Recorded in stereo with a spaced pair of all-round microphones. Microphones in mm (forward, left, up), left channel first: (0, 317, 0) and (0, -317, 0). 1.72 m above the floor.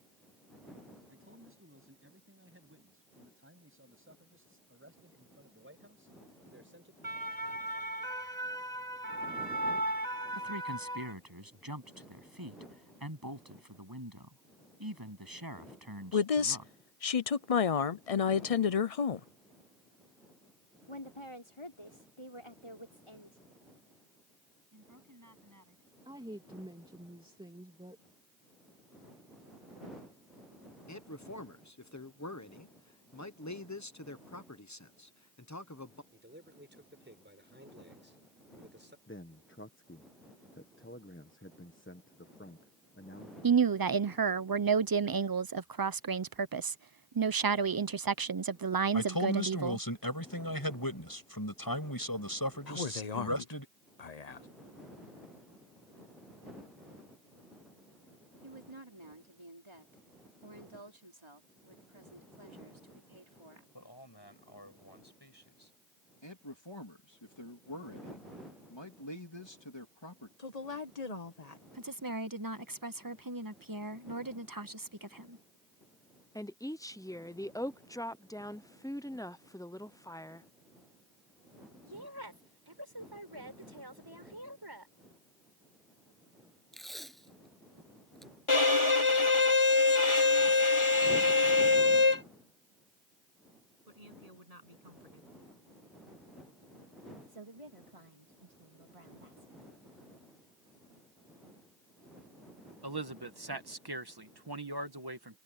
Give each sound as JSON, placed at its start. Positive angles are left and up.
{"t": 1.1, "sound": "a man speaking", "side_deg": -20}
{"t": 7.0, "sound": "a siren", "side_deg": -90}
{"t": 10.3, "sound": "a man speaking", "side_deg": -35}
{"t": 16.1, "sound": "a woman speaking", "side_deg": 65}
{"t": 20.9, "sound": "a woman speaking", "side_deg": 50}
{"t": 24.7, "sound": "a woman speaking", "side_deg": -30}
{"t": 26.1, "sound": "a woman speaking", "side_deg": -5}
{"t": 30.9, "sound": "a man speaking", "side_deg": 25}
{"t": 36.1, "sound": "a man speaking", "side_deg": -15}
{"t": 39.1, "sound": "a man speaking", "side_deg": 20}
{"t": 43.4, "sound": "a woman speaking", "side_deg": -40}
{"t": 48.9, "sound": "a man speaking", "side_deg": 35}
{"t": 52.7, "sound": "a man speaking", "side_deg": 85}
{"t": 58.4, "sound": "a woman speaking", "side_deg": -45}
{"t": 63.7, "sound": "a man speaking", "side_deg": 40}
{"t": 66.2, "sound": "a man speaking", "side_deg": 40}
{"t": 70.4, "sound": "a woman speaking", "side_deg": 80}
{"t": 71.7, "sound": "a woman speaking", "side_deg": -30}
{"t": 76.3, "sound": "a woman speaking", "side_deg": 5}
{"t": 81.8, "sound": "a woman speaking", "side_deg": -35}
{"t": 86.7, "sound": "tape being pulled", "side_deg": 0}
{"t": 88.5, "sound": "a violin", "side_deg": 50}
{"t": 93.9, "sound": "a woman speaking", "side_deg": -75}
{"t": 97.3, "sound": "a woman speaking", "side_deg": -55}
{"t": 102.8, "sound": "a man speaking", "side_deg": -35}